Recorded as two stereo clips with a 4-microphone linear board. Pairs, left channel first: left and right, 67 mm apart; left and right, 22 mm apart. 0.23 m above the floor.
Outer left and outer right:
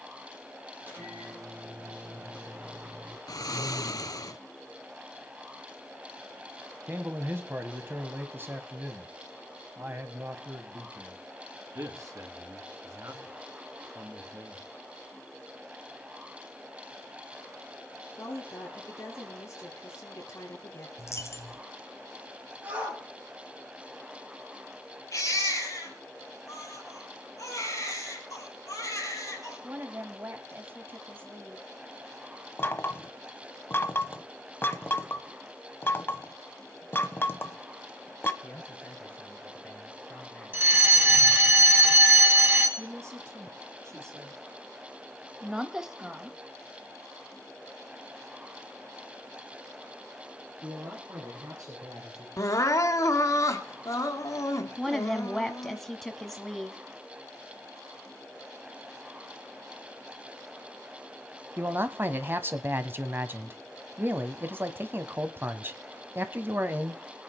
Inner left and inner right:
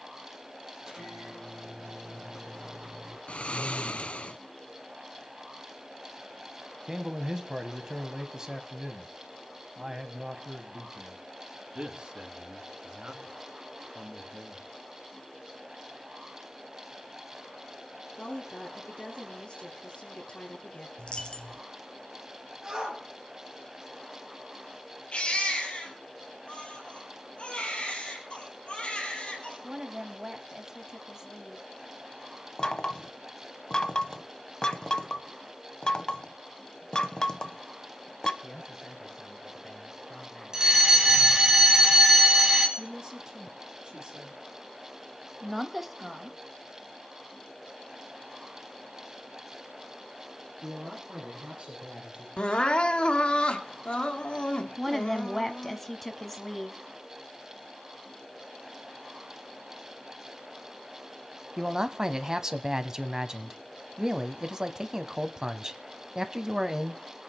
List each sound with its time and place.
0.8 s a microwave: 30° right (ahead or behind), 5.5 m
3.3 s snoring: 65° left (ahead or behind), 0.6 m
6.9 s a man speaking: 35° right (ahead or behind), 1.8 m
11.8 s a man speaking: 50° right (ahead or behind), 3 m
18.2 s a woman speaking: 45° left (ahead or behind), 5 m
21.0 s a dropped coin: 45° left (ahead or behind), 1.3 m
22.6 s a shout: 25° right (ahead or behind), 8.5 m
25.1 s a baby crying: 55° left (ahead or behind), 5.5 m
29.6 s a woman speaking: 30° right (ahead or behind), 1.1 m
32.6 s knocking: 35° left (ahead or behind), 1.0 m
38.4 s a man speaking: 20° left (ahead or behind), 6.5 m
40.5 s a fire alarm: 30° right (ahead or behind), 2.5 m
42.8 s a woman speaking: 45° right (ahead or behind), 3.5 m
45.4 s a woman speaking: 10° right (ahead or behind), 1.0 m
50.6 s a man speaking: 45° right (ahead or behind), 6 m
52.4 s crying: 50° left (ahead or behind), 1.4 m
54.8 s a woman speaking: 5° left (ahead or behind), 1.6 m
61.6 s a man speaking: 35° right (ahead or behind), 1.2 m